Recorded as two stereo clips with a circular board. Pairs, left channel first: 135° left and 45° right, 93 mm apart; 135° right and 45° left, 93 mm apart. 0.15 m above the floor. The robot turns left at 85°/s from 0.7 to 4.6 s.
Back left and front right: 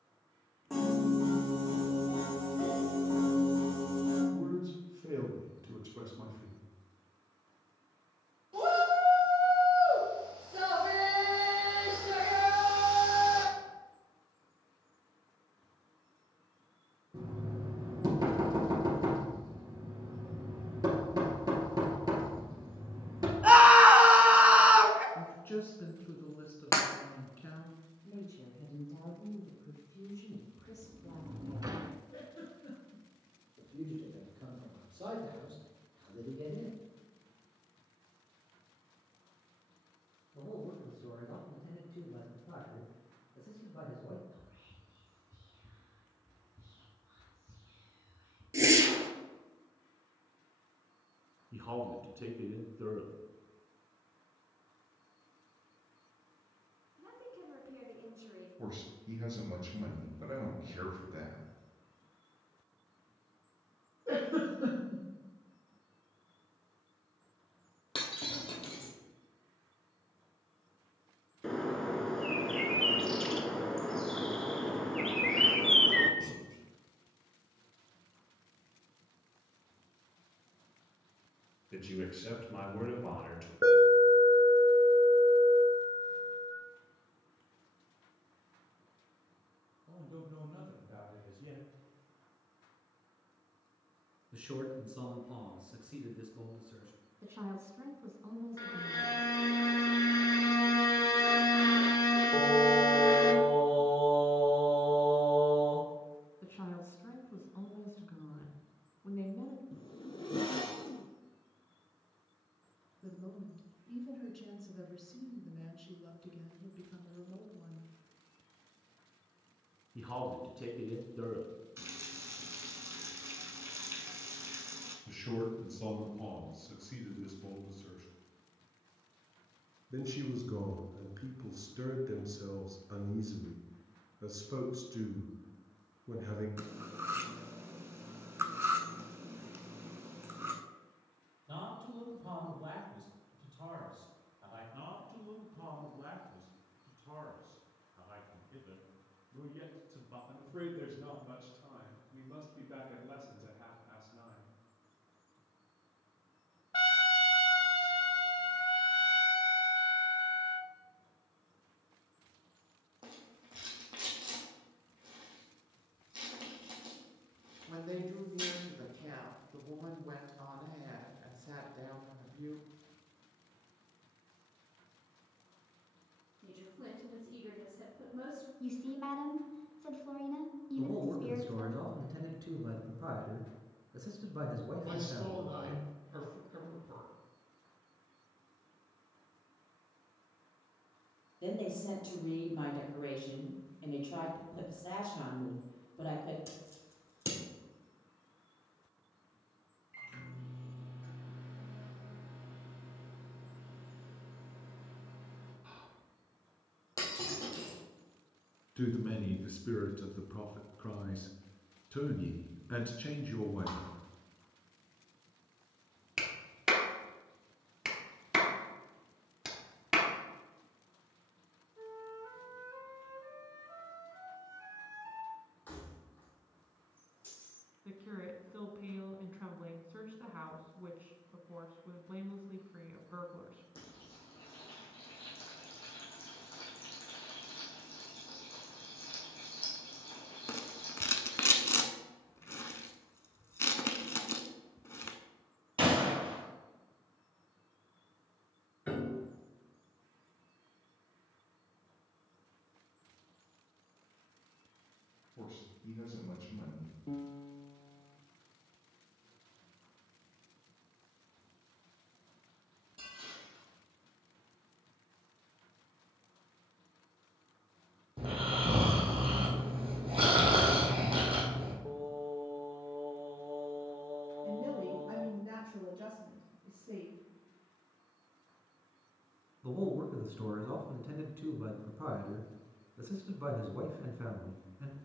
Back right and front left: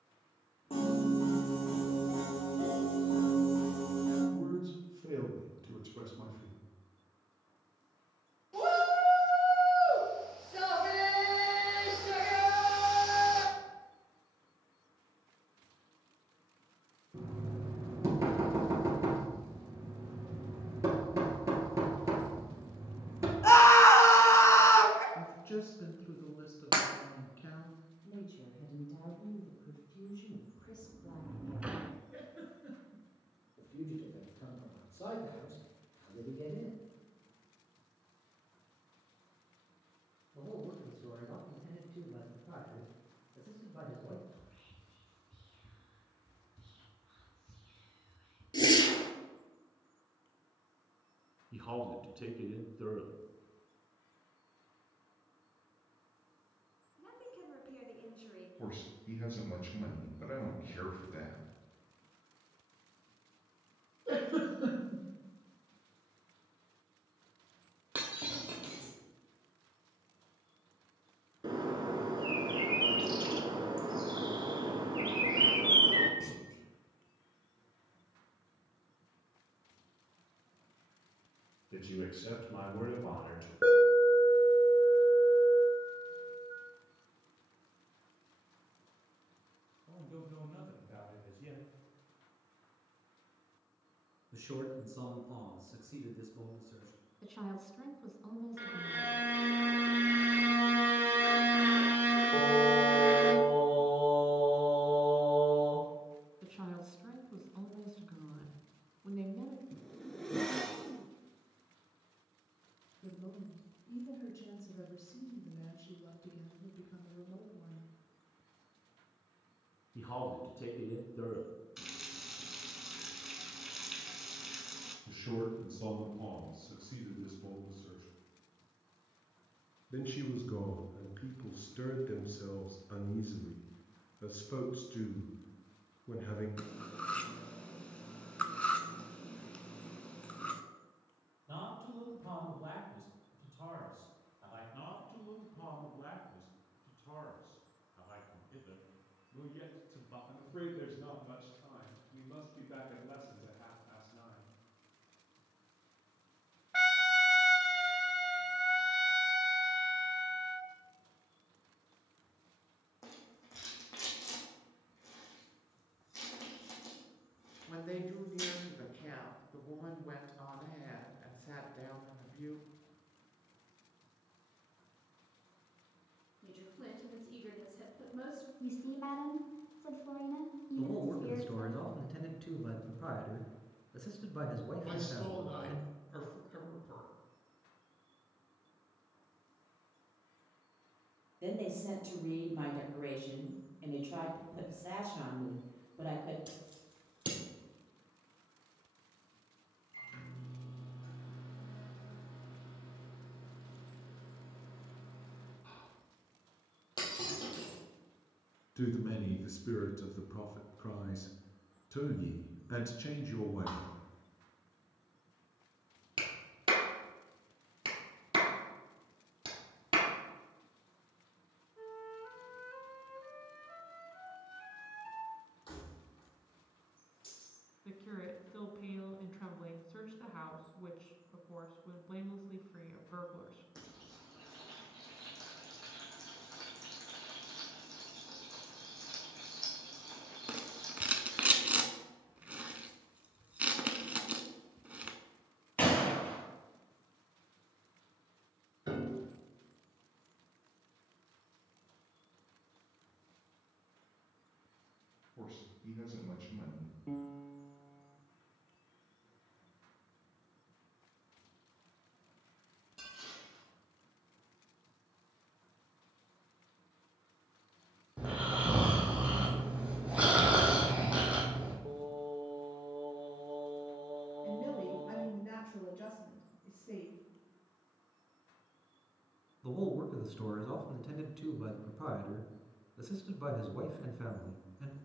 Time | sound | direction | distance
0.7 | a piano | 135° right | 3 m
4.3 | a man speaking | 25° left | 2.5 m
8.5 | a shout | 50° right | 3.5 m
17.1 | knocking | 5° right | 2.5 m
23.4 | a scream | 105° right | 1.2 m
25.1 | a woman speaking | 175° right | 1.3 m
26.7 | breaking glass | 80° left | 1.4 m
28.0 | a woman speaking | 175° right | 3 m
30.6 | a sliding door | 25° right | 0.6 m
32.1 | a giggle | 120° left | 2.5 m
33.6 | a man speaking | 80° right | 4 m
40.3 | a man speaking | 120° left | 2.5 m
44.3 | whispering | 60° right | 1.6 m
48.5 | a whoosh | 100° right | 0.7 m
51.5 | a man speaking | 25° right | 1.1 m
57.0 | a woman speaking | 70° right | 1.6 m
58.6 | a man speaking | 70° right | 2.5 m
64.1 | a giggle | 10° left | 3 m
68.0 | breaking glass | 115° left | 1.7 m
71.4 | a bird | 55° left | 1.0 m
76.2 | a clunk | 85° right | 1.3 m
81.7 | a man speaking | 140° right | 3 m
83.6 | an alarm | 20° right | 1.5 m
89.9 | a man speaking | 20° right | 2.5 m
94.3 | a man speaking | 20° left | 1.7 m
97.2 | a woman speaking | 50° right | 1.1 m
98.6 | a violin | 105° left | 1.0 m
102.3 | singing | 170° right | 2 m
106.4 | a woman speaking | 120° left | 1.1 m
109.7 | a zipper | 140° left | 0.7 m
113.0 | a woman speaking | 140° right | 1.8 m
120.0 | a man speaking | 120° right | 1.2 m
121.8 | a running tap | 35° right | 0.9 m
125.1 | a man speaking | 45° left | 2.5 m
129.9 | a man speaking | 75° right | 1.5 m
136.6 | cutlery clinking | 75° right | 0.7 m
141.5 | a man speaking | 10° right | 4 m
144.7 | a man speaking | 85° right | 2 m
150.3 | a man speaking | 90° right | 3.5 m
156.7 | a trumpet | 135° left | 0.5 m
163.0 | a rattle | 80° right | 2.5 m
167.7 | a woman speaking | 65° right | 1.7 m
176.4 | a woman speaking | 40° right | 2.0 m
178.6 | a woman speaking | 145° right | 1.1 m
180.8 | a man speaking | 55° right | 1.6 m
184.8 | a man speaking | 55° right | 2 m
191.4 | a woman speaking | 105° left | 3 m
196.5 | scissors | 10° left | 2.5 m
199.9 | a microwave | 110° right | 3 m
205.6 | whispering | 95° right | 1.2 m
207.0 | breaking glass | 175° right | 2.5 m
208.8 | a man speaking | 165° right | 1.2 m
213.7 | a thud | 150° left | 1.1 m
216.2 | a clap | 35° left | 2 m
221.8 | a flute | 55° right | 1.0 m
225.7 | keys jangling | 155° right | 3.5 m
227.8 | a woman speaking | 70° right | 1.2 m
233.8 | frying | 140° left | 3.5 m
240.5 | a rattle | 105° left | 0.7 m
245.8 | a gunshot | 65° right | 1.7 m
248.9 | a piano | 65° left | 1.3 m
255.4 | a man speaking | 130° left | 2.5 m
257.1 | a piano | 140° left | 0.7 m
263.0 | dishes clattering | 40° right | 3 m
268.2 | snoring | 30° right | 1.6 m
271.9 | singing | 15° left | 0.9 m
274.4 | a woman speaking | 65° right | 2 m
279.6 | a man speaking | 35° right | 1.3 m